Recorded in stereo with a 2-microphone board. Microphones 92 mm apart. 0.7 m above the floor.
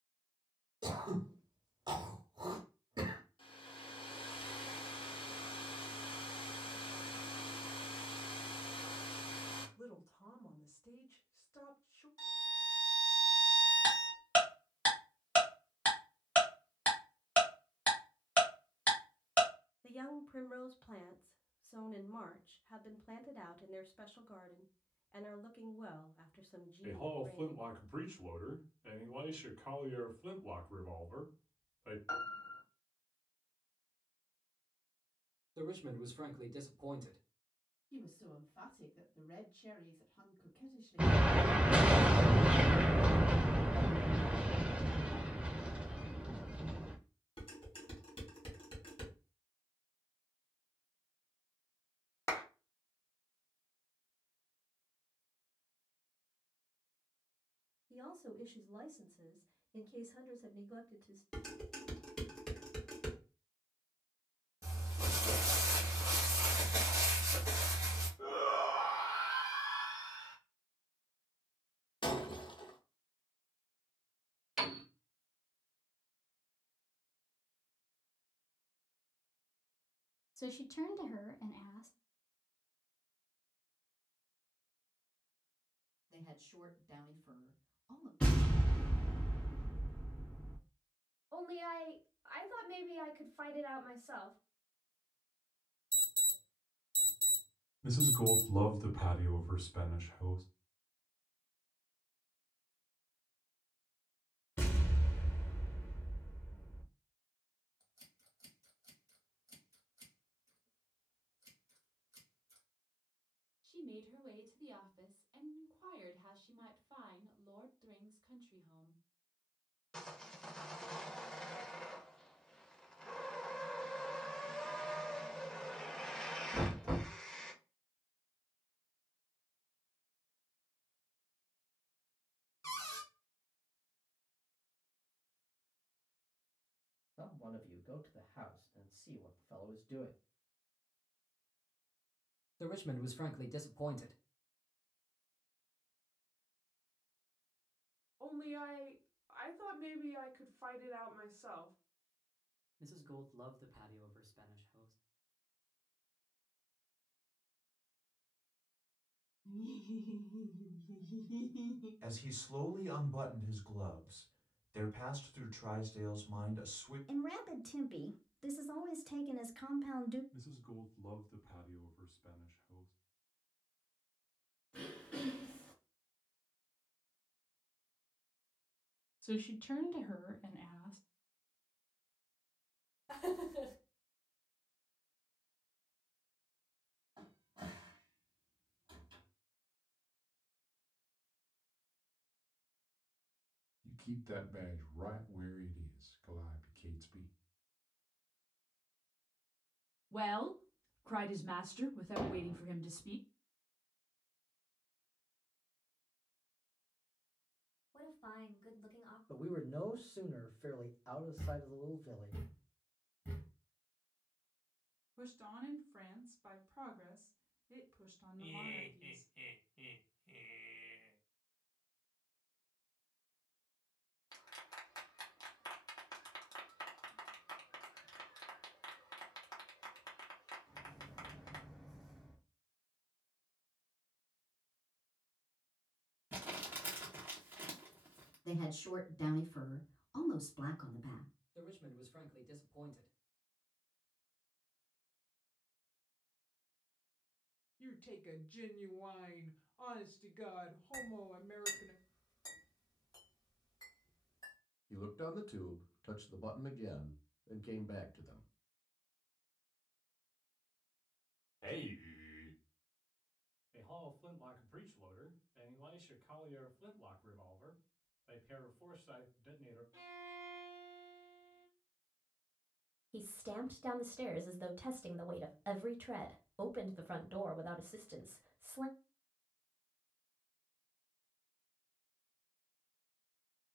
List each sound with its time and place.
0.8 s throat clearing: 55° right (ahead or behind), 0.6 m
3.4 s a hair dryer: 65° left (ahead or behind), 0.6 m
9.8 s a woman speaking: 30° left (ahead or behind), 0.9 m
12.2 s a violin: 45° left (ahead or behind), 1.7 m
13.8 s ticking: 15° left (ahead or behind), 1.4 m
19.8 s a woman speaking: 20° left (ahead or behind), 0.5 m
26.8 s a man speaking: 5° right (ahead or behind), 1.7 m
32.1 s a piano: 35° left (ahead or behind), 0.8 m
35.6 s a man speaking: 50° right (ahead or behind), 0.8 m
37.9 s a woman speaking: 15° left (ahead or behind), 1.2 m
41.0 s an explosion: 15° right (ahead or behind), 0.5 m
47.4 s dishes clattering: 75° left (ahead or behind), 1.2 m
52.3 s a clap: 30° left (ahead or behind), 0.8 m
57.9 s a woman speaking: 20° right (ahead or behind), 1.2 m
61.3 s dishes clattering: 5° left (ahead or behind), 1.1 m
64.6 s crumpling: 30° right (ahead or behind), 1.0 m
68.2 s a shout: 40° left (ahead or behind), 0.9 m
72.0 s breaking glass: 60° left (ahead or behind), 0.5 m
74.6 s a piano: 5° right (ahead or behind), 1.5 m
80.4 s a woman speaking: 35° left (ahead or behind), 0.5 m
86.1 s a woman speaking: 40° right (ahead or behind), 1.1 m
88.2 s an explosion: 10° left (ahead or behind), 1.1 m
91.3 s a woman speaking: 30° right (ahead or behind), 1.2 m
95.9 s an alarm: 15° left (ahead or behind), 1.5 m
97.8 s a man speaking: 40° left (ahead or behind), 1.7 m
104.6 s an explosion: 25° left (ahead or behind), 0.6 m
107.8 s scissors: 40° right (ahead or behind), 1.1 m
113.6 s a woman speaking: 50° right (ahead or behind), 1.0 m
119.9 s sawing: 10° left (ahead or behind), 0.5 m
126.5 s knocking: 20° right (ahead or behind), 1.5 m
132.6 s a cupboard door: 35° left (ahead or behind), 0.9 m
137.2 s a man speaking: 25° left (ahead or behind), 0.9 m
142.6 s a man speaking: 35° left (ahead or behind), 0.6 m
148.2 s a woman speaking: 25° right (ahead or behind), 0.8 m
152.8 s a man speaking: 40° right (ahead or behind), 0.8 m
159.4 s laughter: 50° left (ahead or behind), 0.9 m
162.0 s a man speaking: 20° right (ahead or behind), 1.5 m
167.1 s a woman speaking: centre (ahead or behind), 0.6 m
170.3 s a man speaking: 30° left (ahead or behind), 1.0 m
174.7 s throat clearing: 10° left (ahead or behind), 1.0 m
179.2 s a woman speaking: 20° left (ahead or behind), 0.6 m
183.1 s laughter: centre (ahead or behind), 0.7 m
187.2 s a cupboard door: 60° right (ahead or behind), 0.9 m
193.8 s a man speaking: 35° right (ahead or behind), 1.0 m
200.1 s a woman speaking: 30° left (ahead or behind), 1.1 m
202.2 s hammering: 75° left (ahead or behind), 1.1 m
207.9 s a woman speaking: 55° left (ahead or behind), 1.2 m
209.3 s a man speaking: 30° left (ahead or behind), 1.2 m
211.4 s a thud: 20° left (ahead or behind), 1.3 m
215.2 s a woman speaking: 25° right (ahead or behind), 0.8 m
218.4 s laughter: 10° left (ahead or behind), 0.8 m
224.3 s a clap: 45° left (ahead or behind), 0.9 m
230.7 s a microwave: centre (ahead or behind), 0.6 m
236.3 s crumpling: 20° right (ahead or behind), 0.9 m
238.4 s a woman speaking: 45° left (ahead or behind), 1.8 m
241.6 s a man speaking: 10° left (ahead or behind), 1.6 m
247.8 s a woman speaking: 15° left (ahead or behind), 0.7 m
250.9 s a clink: 45° left (ahead or behind), 1.1 m
254.9 s a man speaking: 35° left (ahead or behind), 0.7 m
261.6 s a man speaking: 45° left (ahead or behind), 1.0 m
263.7 s a man speaking: 5° right (ahead or behind), 1.5 m
269.9 s a violin: 35° right (ahead or behind), 0.8 m
273.1 s a woman speaking: 20° right (ahead or behind), 0.7 m